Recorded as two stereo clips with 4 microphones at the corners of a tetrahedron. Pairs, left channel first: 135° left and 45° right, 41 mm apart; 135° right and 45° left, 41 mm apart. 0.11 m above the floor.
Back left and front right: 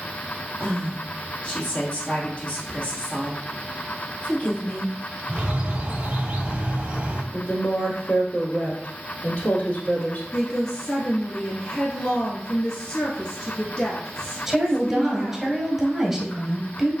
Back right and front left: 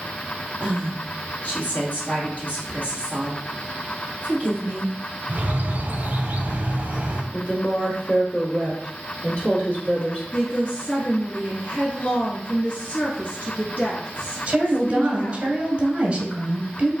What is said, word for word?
"Ah," she said, striving to suppress a sob. "Forgive me." And the Lord Virgo wept and told his brothers, "They go suddenly and headlong from the surface to the depths." "Cherry will die, Cherry will die," she cried. "Do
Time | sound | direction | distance
0.6 | a woman speaking | 170° right | 1.9 m
5.3 | a bird | 5° left | 0.8 m
7.3 | a woman speaking | straight behind | 2.0 m
10.3 | a woman speaking | 160° right | 1.4 m
14.5 | a woman speaking | 25° left | 1.1 m